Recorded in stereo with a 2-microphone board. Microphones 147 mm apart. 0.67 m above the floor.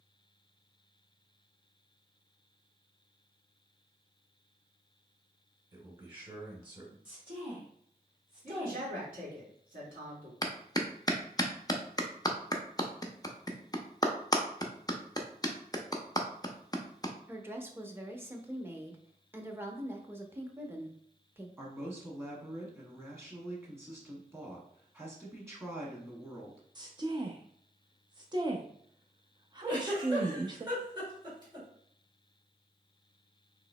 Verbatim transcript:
It will be sure and certain. Stay. Stay. Let Shadrach take it, said Tom. Her dress was very simply made, and around the neck was a pink ribbon. Pink. Our most elaborate and rationally consistent thought has to be tried in the world. Stay. Stay. How strange that...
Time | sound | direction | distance
5.7 | a man speaking | 30° right (ahead or behind) | 2 m
7.0 | a woman speaking | 30° right (ahead or behind) | 1.8 m
8.4 | a man speaking | 65° right (ahead or behind) | 2.5 m
10.4 | a clap | 25° left (ahead or behind) | 0.5 m
17.3 | a woman speaking | 15° right (ahead or behind) | 0.6 m
21.6 | a man speaking | 15° right (ahead or behind) | 1.3 m
26.8 | a woman speaking | 30° right (ahead or behind) | 0.5 m
29.6 | a giggle | 30° right (ahead or behind) | 1.4 m